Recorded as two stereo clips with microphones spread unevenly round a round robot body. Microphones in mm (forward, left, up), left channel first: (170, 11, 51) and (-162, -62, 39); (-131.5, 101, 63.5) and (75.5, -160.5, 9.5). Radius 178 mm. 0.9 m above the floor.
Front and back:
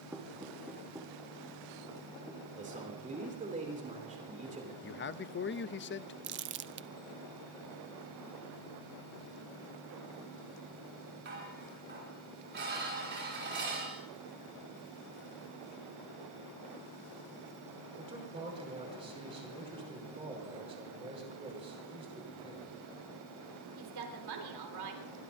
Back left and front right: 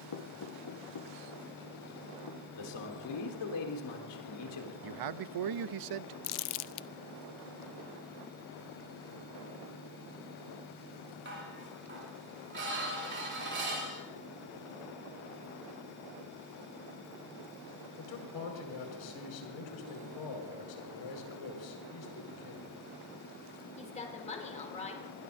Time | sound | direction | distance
0.1 | knocking | 110° left | 1.6 m
2.5 | a man speaking | 125° left | 3.5 m
4.8 | a man speaking | 45° right | 0.6 m
6.2 | crumpling | 145° left | 0.6 m
11.2 | dishes clattering | 110° right | 7.5 m
18.0 | a man speaking | 120° left | 5 m
23.8 | a woman speaking | 160° right | 4 m